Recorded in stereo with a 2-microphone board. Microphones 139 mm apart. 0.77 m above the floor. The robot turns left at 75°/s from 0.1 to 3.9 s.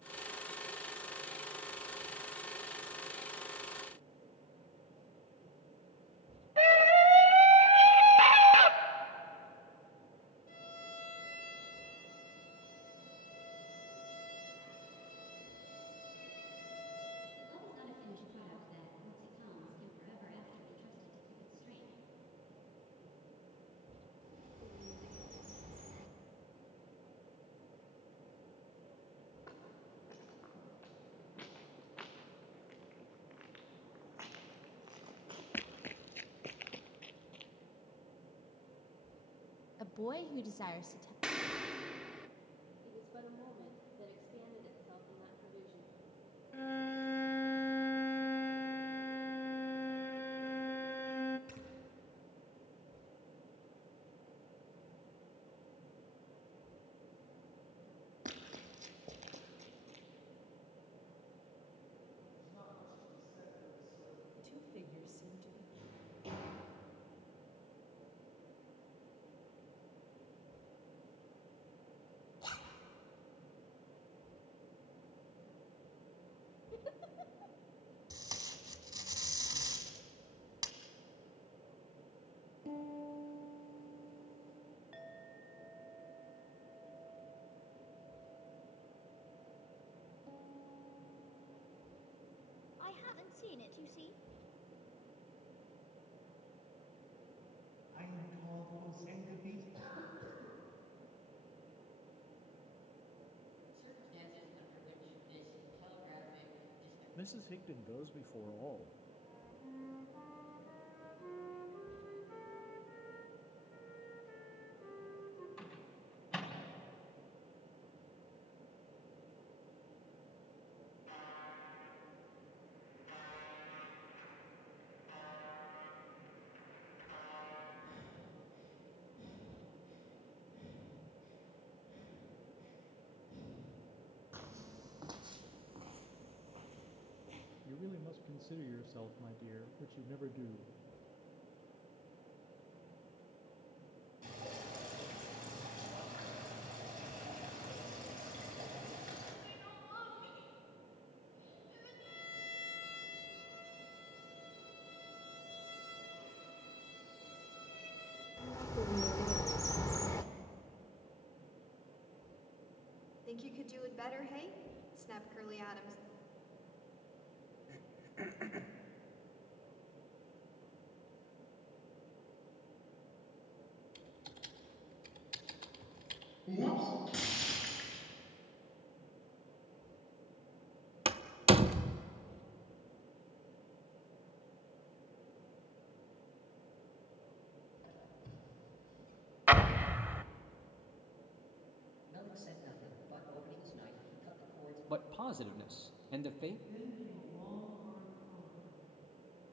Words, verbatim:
A boy who desires to tell. It was but a moment that expanded itself in that provision. Two figures seem to be. I haven't seen it, you see. I am called Osengabi. Circumstances under which this telegraphic dispatch. Missus Higdon goes before all. You really must consider yourself, my dear, which you never do. They don't love me. Think you could do it better, hey? Snapped Curly Adams. Whoops. Melnick said nothing, but opening his knife, he cut the cords. But positiveness and the faith. Then came a long, hard promenade.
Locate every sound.
6.6 s a scream: 50° right (ahead or behind), 0.8 m
10.5 s a violin: 80° left, 5 m
17.4 s a woman speaking: 75° right (ahead or behind), 9 m
24.2 s a bird: 70° right (ahead or behind), 2 m
29.5 s footsteps: 25° left (ahead or behind), 5 m; by 36.5 s 55° right (ahead or behind), 3 m
35.5 s running footsteps: 15° left (ahead or behind), 0.8 m; by 37.5 s 10° left (ahead or behind), 1.2 m
39.8 s a woman speaking: 30° left (ahead or behind), 0.9 m
41.2 s an explosion: 5° right (ahead or behind), 0.7 m
42.8 s a woman speaking: 45° right (ahead or behind), 1.7 m
46.5 s a violin: 15° left (ahead or behind), 0.8 m
51.5 s snoring: 90° right, 5.5 m
58.2 s running footsteps: 70° right (ahead or behind), 2 m; by 60.0 s 50° right (ahead or behind), 2.5 m
62.3 s a woman speaking: 25° left (ahead or behind), 6.5 m
64.3 s a woman speaking: 60° right (ahead or behind), 3 m
65.7 s a drawer: 45° right (ahead or behind), 7 m
72.4 s a zipper: 35° left (ahead or behind), 2 m
76.7 s a giggle: 35° left (ahead or behind), 0.8 m
78.1 s tape being pulled: 30° right (ahead or behind), 1.4 m
82.7 s a piano: 85° right, 5 m
84.9 s a clink: 10° right (ahead or behind), 4 m
90.3 s a piano: 35° right (ahead or behind), 3 m
92.8 s a woman speaking: 55° left (ahead or behind), 0.7 m
97.9 s a man speaking: 80° right, 6 m
99.7 s a cough: 35° right (ahead or behind), 4 m
103.7 s a man speaking: 45° right (ahead or behind), 7.5 m
107.2 s a man speaking: 15° left (ahead or behind), 0.7 m
109.2 s a flute: 5° right (ahead or behind), 3 m
115.6 s a microwave: 5° left (ahead or behind), 5 m
121.1 s a buzzer: 55° left (ahead or behind), 8 m
127.8 s breathing: 60° left (ahead or behind), 8 m
134.3 s footsteps: 15° right (ahead or behind), 1.2 m; by 137.5 s 55° right (ahead or behind), 2.5 m
137.7 s a man speaking: 30° right (ahead or behind), 0.7 m
144.2 s dripping: 80° right, 6.5 m
149.4 s crying: 15° left (ahead or behind), 5.5 m
152.0 s a violin: 40° left (ahead or behind), 9 m
158.4 s a bird: 25° left (ahead or behind), 1.0 m
163.3 s a woman speaking: 5° left (ahead or behind), 3 m
167.7 s throat clearing: 25° right (ahead or behind), 1.4 m
173.9 s typing on a keyboard: 85° right, 1.2 m
176.5 s breaking glass: 5° left (ahead or behind), 7.5 m
181.1 s a door slam: 45° right (ahead or behind), 0.6 m
187.8 s a squeak: 85° left, 5 m
189.5 s an explosion: 15° right (ahead or behind), 0.6 m
192.1 s a man speaking: 80° right, 6 m
194.9 s a man speaking: 40° right (ahead or behind), 1.0 m
196.7 s a woman speaking: 25° right (ahead or behind), 6.5 m